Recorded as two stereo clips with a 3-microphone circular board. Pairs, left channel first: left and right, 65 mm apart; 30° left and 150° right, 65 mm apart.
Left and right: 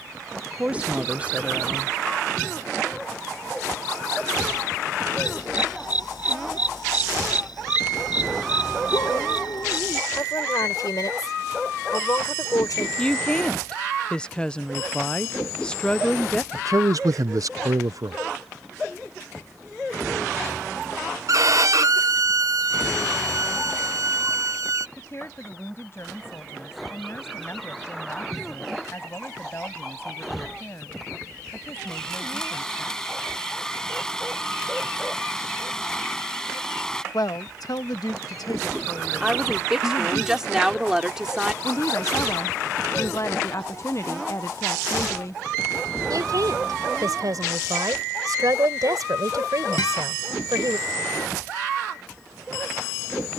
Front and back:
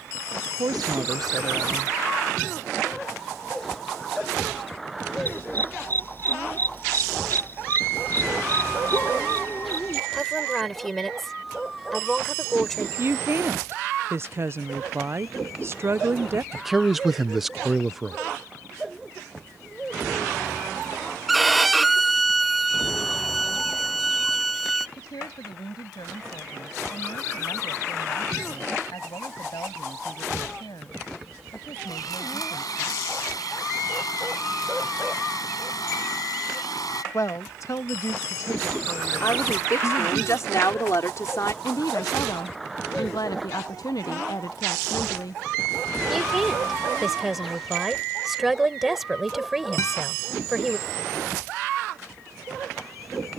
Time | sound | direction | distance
0.3 | a woman speaking | 160° right | ?
5.2 | a dog barking | 90° left | ?
10.1 | a woman speaking | 120° left | ?
13.0 | a woman speaking | 165° left | ?
16.5 | a man speaking | 60° right | ?
21.3 | a violin | 60° right | ?
25.0 | a woman speaking | 40° left | ?
31.9 | sawing | 10° left | ?
37.1 | a man speaking | 70° left | ?
39.2 | a woman speaking | 10° right | ?
41.6 | a woman speaking | 50° left | ?
46.1 | a woman speaking | 60° right | ?
49.8 | a guitar | 75° left | ?